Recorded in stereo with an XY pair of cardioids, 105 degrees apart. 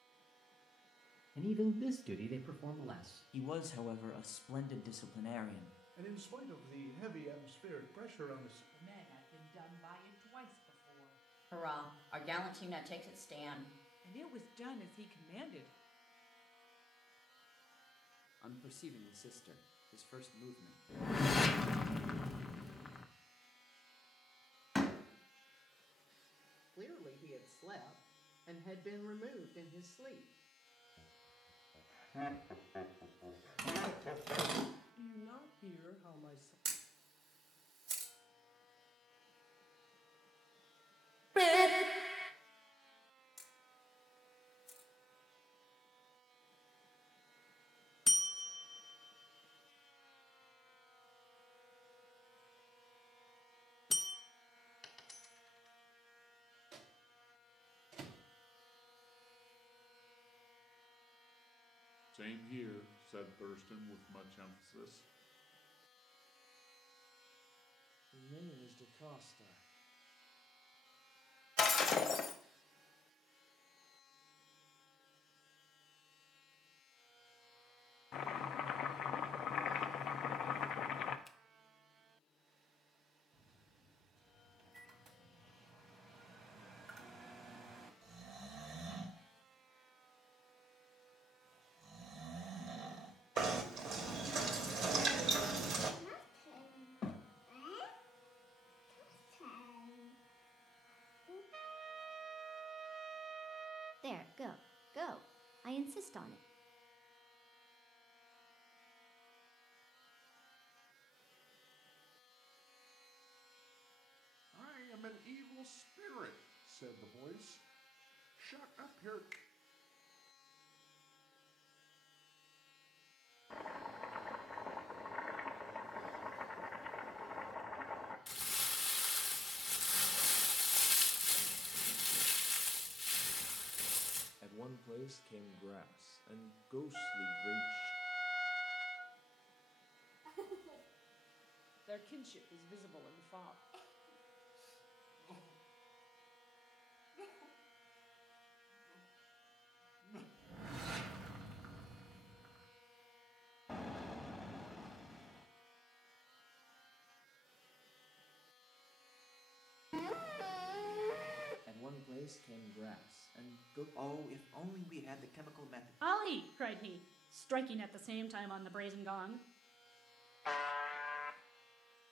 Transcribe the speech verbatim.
And even this duty they perform less. He was, however, a splendid disciplinarian. And in spite of the heavy atmospheric pressure on us, the men have been done by it twice before. Hurrah! Our gallant team now takes its stand. And it was done as he commanded. Unperceiving the sister, his first movement. Clearly he had slept and had been removed in his sleep. Do you not hear how my son... Same here, said Thurston with much emphasis. His name is DaCosta. There, go, go. I insist on it. I am an evil spirit, said the voice. Shut up here. At one place came grass and ghostly great sh- Their kinship is visible in the fog. At one place came grass and go- Oh, if only we had the chemical method. Ollie! Cried he, striking at the same time on the brazen gong.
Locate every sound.
1.4 s a man speaking: 25° left, 0.7 m; by 3.2 s 75° right, 1.1 m
3.3 s a man speaking: 70° left, 0.6 m
6.0 s a man speaking: 65° right, 1.1 m
8.7 s a woman speaking: 65° right, 1.3 m
11.5 s a woman speaking: 5° left, 1.3 m
14.0 s a woman speaking: 25° left, 0.7 m
18.4 s a man speaking: 50° left, 0.7 m
20.9 s a whoosh: 30° left, 0.6 m
24.8 s a door slam: 15° left, 1.4 m
26.8 s a woman speaking: 20° right, 0.9 m
31.0 s laughter: 5° left, 1.3 m
33.6 s chewing: 60° right, 1.1 m
35.0 s a woman speaking: 50° left, 1.0 m
36.6 s a camera shutter: 65° right, 1.1 m
41.4 s singing: 10° right, 0.6 m
43.4 s a camera shutter: 20° left, 0.9 m
48.1 s a bell: 15° left, 0.6 m
54.8 s a dropped coin: 20° left, 1.4 m
56.7 s a microwave: 60° right, 0.8 m
62.1 s a man speaking: 25° left, 0.8 m
68.1 s a man speaking: 30° right, 0.8 m
71.6 s breaking glass: 60° left, 0.9 m
78.1 s chopping: 65° left, 0.5 m
81.3 s a finger snap: 10° left, 0.7 m
83.3 s a microwave: 55° right, 1.2 m
88.0 s snoring: 70° right, 1.2 m
93.4 s knocking: 70° right, 1.2 m
96.0 s a child speaking: 55° left, 0.9 m
101.5 s a trumpet: 65° right, 1.2 m
104.0 s a woman speaking: 30° right, 0.5 m
114.5 s a man speaking: 60° right, 0.8 m
119.3 s a finger snap: 10° right, 1.1 m
123.5 s chopping: 20° left, 1.0 m
128.3 s crumpling: 25° left, 0.9 m
134.4 s a man speaking: 5° left, 0.6 m
136.9 s a trumpet: straight ahead, 0.5 m
140.2 s laughter: 50° right, 0.9 m
141.9 s a woman speaking: 10° left, 0.9 m
143.7 s crying: straight ahead, 1.3 m
150.4 s a whoosh: 60° right, 1.2 m
153.7 s an explosion: 15° left, 1.4 m
159.9 s a squeak: 5° right, 0.7 m
161.7 s a man speaking: 25° right, 1.1 m
163.9 s a man speaking: straight ahead, 1.0 m
166.0 s a woman speaking: 55° right, 0.6 m
170.4 s a buzzer: 25° left, 0.6 m